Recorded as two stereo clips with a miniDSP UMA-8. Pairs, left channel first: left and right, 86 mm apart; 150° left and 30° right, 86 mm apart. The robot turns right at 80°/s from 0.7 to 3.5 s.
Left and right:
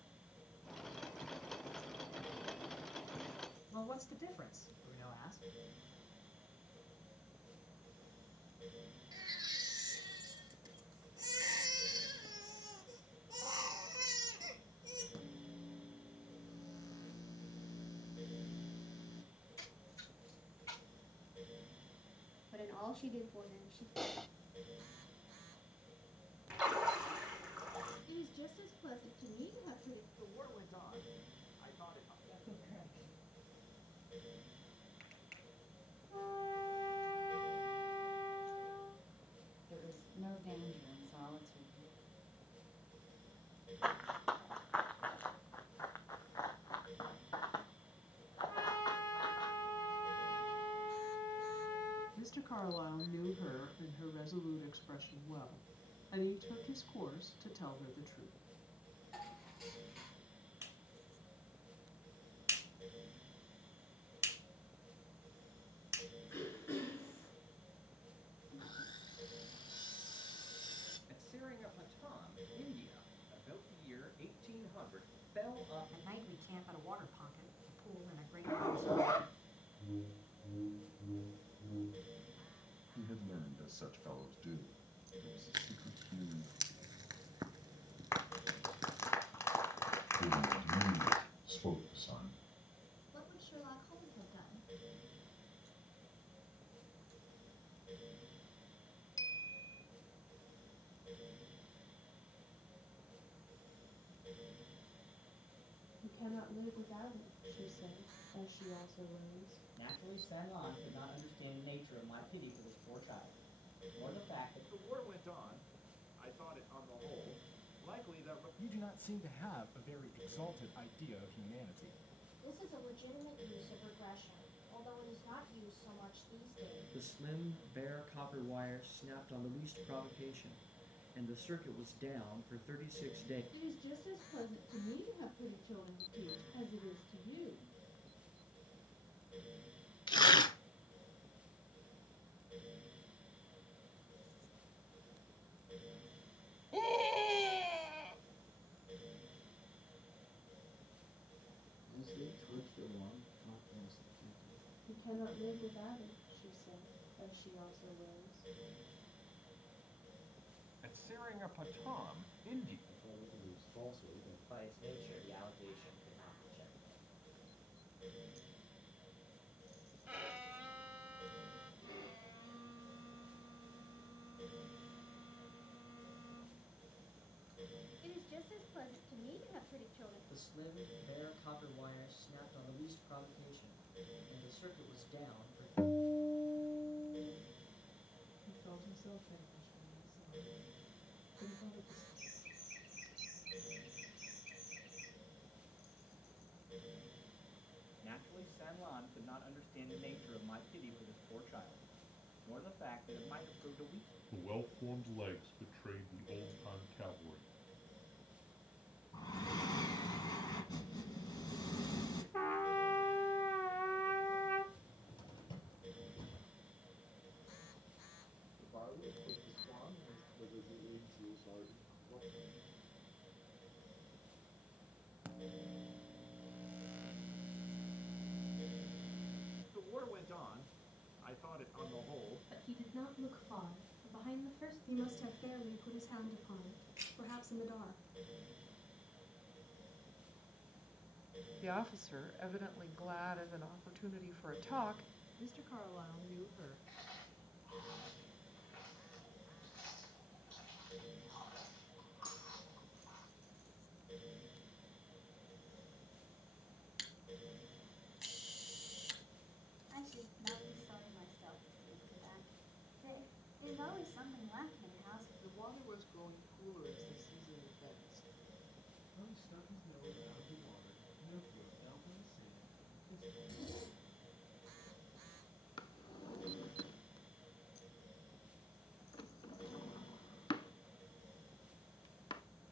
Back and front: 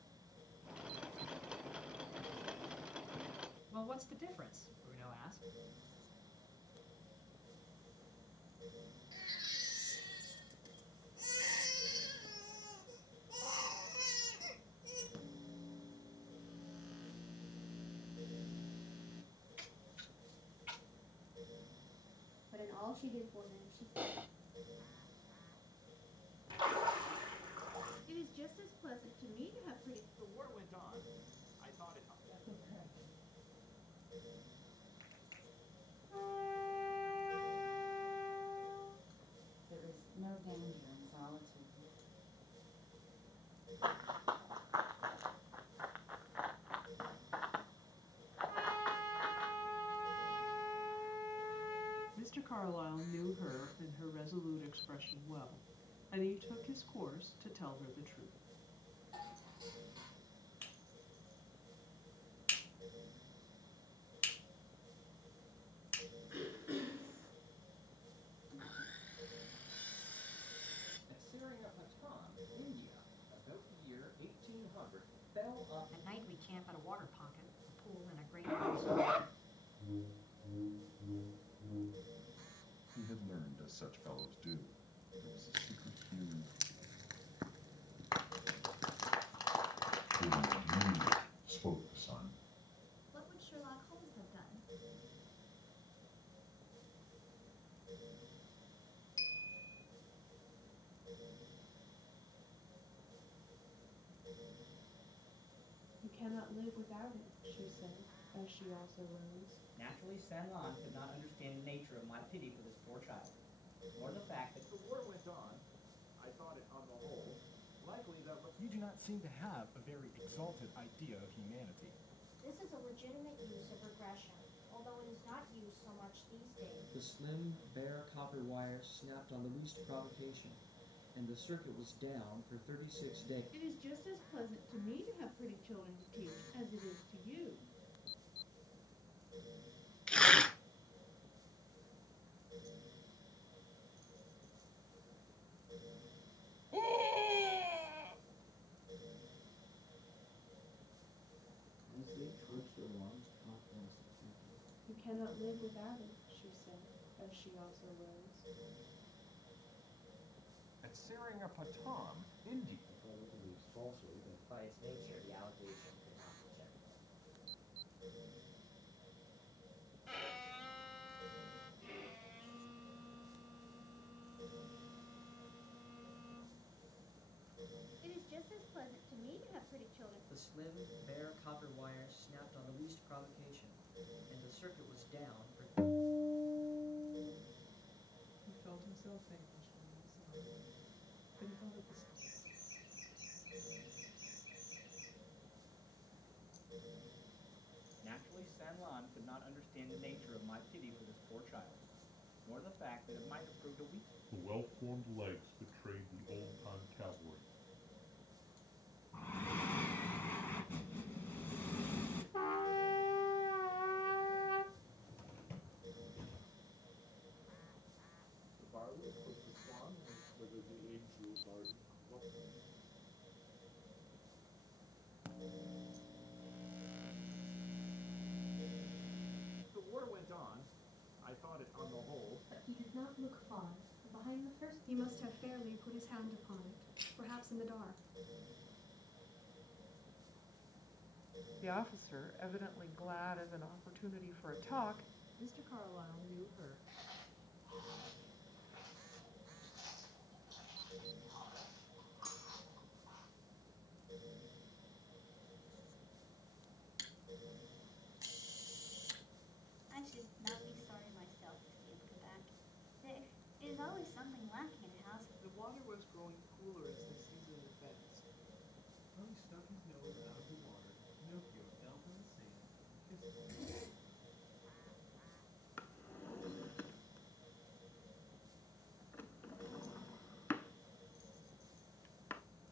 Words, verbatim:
Well, what's the difference? Bruno asked. But in all she did for him, she said, "It is just as pleasant to me to have pretty..." The war went on. I thought it... That's so tragic. There is no danger in solitude. Mister Carlyle knew her and her resolute expression well, and he took his course to tell her the truth. At Seringapatam, India, about the year eighteen hundred, fell up... At night we camp at a water pocket, a pool, and a great limestone. He had learned, as such fellows do, there was a secret healing you, spoke the sun. What would Sherlock Holmes have done? You cannot live without it, she said, as she also rose. Naturally, San Lan could not understand the nature of my pity for this poor child, or the fact that... The war went on. I thought it, on the whole, likely that... You do not seem to have a very exalted idea of humanity. This is a legitimate use of regression, although it is not used so much these days. The slim, bare copper wire snapped on the least provocation, and the circuit was down for thirty-six days. It is just as pleasant to me to have pretty children to teach as it is to you. As they trudged along, Tot asked the captain. You cannot live without it, she said, as she also rose. At Seringapatam, India... The fellow believes falsely that by its nature the allegation could not reject them. It is just as pleasant to me to have pretty children. The slim, bare copper wire snapped on the least provocation, and the circuit was down for... He felt himself vanquish by that song, but he felt at the same... Naturally, San Lan could not understand the nature of my pity for this poor child, nor the fact that it might have proved a weak... The well-formed legs betrayed the old-time cavalry. The violet was the swan whether the angel garden corrupted. The war went on. I thought it, on the whole... But he did not look far. Behind the first... He must have fairly put his hand upon it, perhaps in the dark. The officer, evidently glad of an opportunity for a talk... Mister Carlyle knew her. I should not be sorry myself if he did come back. There is always something lacking in the house. The water was growing cooler as the season advanced. Though he stuck his nose out of the water, Pinocchio felt in the sand and kissed it.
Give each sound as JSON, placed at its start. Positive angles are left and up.
{"t": 3.7, "sound": "a man speaking", "azimuth_deg": 55, "distance_m": 2.0}
{"t": 9.1, "sound": "a baby crying", "azimuth_deg": -55, "distance_m": 1.5}
{"t": 15.1, "sound": "a microwave", "azimuth_deg": 55, "distance_m": 2.5}
{"t": 19.3, "sound": "a splash", "azimuth_deg": 40, "distance_m": 7.5}
{"t": 22.5, "sound": "a woman speaking", "azimuth_deg": 10, "distance_m": 1.8}
{"t": 24.0, "sound": "typing on a keyboard", "azimuth_deg": 5, "distance_m": 0.5}
{"t": 26.5, "sound": "a splash", "azimuth_deg": -15, "distance_m": 5.0}
{"t": 28.1, "sound": "a woman speaking", "azimuth_deg": 80, "distance_m": 3.5}
{"t": 30.2, "sound": "a man speaking", "azimuth_deg": 65, "distance_m": 2.0}
{"t": 32.2, "sound": "a crack", "azimuth_deg": 0, "distance_m": 5.5}
{"t": 36.1, "sound": "a trumpet", "azimuth_deg": 65, "distance_m": 5.5}
{"t": 39.7, "sound": "a woman speaking", "azimuth_deg": -5, "distance_m": 5.5}
{"t": 43.8, "sound": "running footsteps", "azimuth_deg": -10, "distance_m": 1.4}
{"t": 48.5, "sound": "a trumpet", "azimuth_deg": 30, "distance_m": 7.0}
{"t": 52.2, "sound": "a woman speaking", "azimuth_deg": 95, "distance_m": 1.9}
{"t": 59.1, "sound": "dishes clattering", "azimuth_deg": -5, "distance_m": 3.5}
{"t": 60.6, "sound": "a clap", "azimuth_deg": -145, "distance_m": 1.9}
{"t": 66.3, "sound": "throat clearing", "azimuth_deg": 30, "distance_m": 3.5}
{"t": 68.5, "sound": "sawing", "azimuth_deg": 80, "distance_m": 0.8}
{"t": 71.1, "sound": "a man speaking", "azimuth_deg": -10, "distance_m": 3.5}
{"t": 75.9, "sound": "a man speaking", "azimuth_deg": -140, "distance_m": 2.0}
{"t": 78.4, "sound": "a zipper", "azimuth_deg": 50, "distance_m": 2.0}
{"t": 79.8, "sound": "a whoosh", "azimuth_deg": 55, "distance_m": 6.0}
{"t": 83.0, "sound": "a man speaking", "azimuth_deg": -130, "distance_m": 1.3}
{"t": 85.5, "sound": "tearing paper", "azimuth_deg": -60, "distance_m": 0.8}
{"t": 88.1, "sound": "a clap", "azimuth_deg": 130, "distance_m": 1.6}
{"t": 90.2, "sound": "a man speaking", "azimuth_deg": 80, "distance_m": 5.5}
{"t": 93.1, "sound": "a woman speaking", "azimuth_deg": 105, "distance_m": 2.5}
{"t": 99.2, "sound": "a clink", "azimuth_deg": 115, "distance_m": 1.0}
{"t": 106.0, "sound": "a woman speaking", "azimuth_deg": 45, "distance_m": 5.0}
{"t": 109.8, "sound": "a man speaking", "azimuth_deg": 85, "distance_m": 5.0}
{"t": 114.7, "sound": "a man speaking", "azimuth_deg": -10, "distance_m": 3.0}
{"t": 118.6, "sound": "a man speaking", "azimuth_deg": 115, "distance_m": 1.0}
{"t": 122.4, "sound": "a woman speaking", "azimuth_deg": 85, "distance_m": 6.0}
{"t": 126.9, "sound": "a man speaking", "azimuth_deg": -35, "distance_m": 4.5}
{"t": 133.5, "sound": "a woman speaking", "azimuth_deg": 60, "distance_m": 5.5}
{"t": 140.1, "sound": "tearing paper", "azimuth_deg": 70, "distance_m": 0.5}
{"t": 146.7, "sound": "a scream", "azimuth_deg": -5, "distance_m": 1.3}
{"t": 151.9, "sound": "a man speaking", "azimuth_deg": 90, "distance_m": 5.5}
{"t": 154.9, "sound": "a woman speaking", "azimuth_deg": 55, "distance_m": 7.5}
{"t": 160.8, "sound": "a man speaking", "azimuth_deg": -40, "distance_m": 1.2}
{"t": 162.9, "sound": "a man speaking", "azimuth_deg": 85, "distance_m": 3.5}
{"t": 164.5, "sound": "a man speaking", "azimuth_deg": 15, "distance_m": 6.0}
{"t": 170.1, "sound": "a violin", "azimuth_deg": -135, "distance_m": 1.0}
{"t": 171.8, "sound": "a violin", "azimuth_deg": 55, "distance_m": 4.5}
{"t": 178.0, "sound": "a woman speaking", "azimuth_deg": 30, "distance_m": 1.3}
{"t": 180.3, "sound": "a man speaking", "azimuth_deg": 95, "distance_m": 3.0}
{"t": 185.8, "sound": "a guitar", "azimuth_deg": 40, "distance_m": 0.7}
{"t": 188.5, "sound": "a woman speaking", "azimuth_deg": 65, "distance_m": 4.5}
{"t": 192.2, "sound": "laughter", "azimuth_deg": -10, "distance_m": 5.0}
{"t": 198.0, "sound": "a man speaking", "azimuth_deg": 100, "distance_m": 1.6}
{"t": 204.3, "sound": "a man speaking", "azimuth_deg": 10, "distance_m": 1.2}
{"t": 209.1, "sound": "breathing", "azimuth_deg": 90, "distance_m": 1.4}
{"t": 212.3, "sound": "a trumpet", "azimuth_deg": 150, "distance_m": 1.1}
{"t": 214.8, "sound": "a cupboard door", "azimuth_deg": 85, "distance_m": 4.0}
{"t": 218.6, "sound": "a man speaking", "azimuth_deg": 80, "distance_m": 6.0}
{"t": 220.4, "sound": "a man speaking", "azimuth_deg": 60, "distance_m": 6.5}
{"t": 225.2, "sound": "a microwave", "azimuth_deg": -60, "distance_m": 0.7}
{"t": 229.7, "sound": "a man speaking", "azimuth_deg": 10, "distance_m": 2.0}
{"t": 232.5, "sound": "a woman speaking", "azimuth_deg": -5, "distance_m": 2.0}
{"t": 234.9, "sound": "a woman speaking", "azimuth_deg": 50, "distance_m": 3.0}
{"t": 237.0, "sound": "keys jangling", "azimuth_deg": -35, "distance_m": 3.0}
{"t": 241.6, "sound": "a woman speaking", "azimuth_deg": -165, "distance_m": 1.1}
{"t": 245.4, "sound": "a woman speaking", "azimuth_deg": 10, "distance_m": 2.0}
{"t": 246.9, "sound": "chewing", "azimuth_deg": 15, "distance_m": 5.5}
{"t": 252.2, "sound": "cutlery clinking", "azimuth_deg": 60, "distance_m": 7.0}
{"t": 257.0, "sound": "a camera shutter", "azimuth_deg": -5, "distance_m": 1.6}
{"t": 259.9, "sound": "a woman speaking", "azimuth_deg": -125, "distance_m": 2.0}
{"t": 265.4, "sound": "a woman speaking", "azimuth_deg": 95, "distance_m": 2.5}
{"t": 269.1, "sound": "a man speaking", "azimuth_deg": 85, "distance_m": 4.5}
{"t": 273.4, "sound": "a zipper", "azimuth_deg": 95, "distance_m": 3.0}
{"t": 275.8, "sound": "a drawer", "azimuth_deg": 90, "distance_m": 0.6}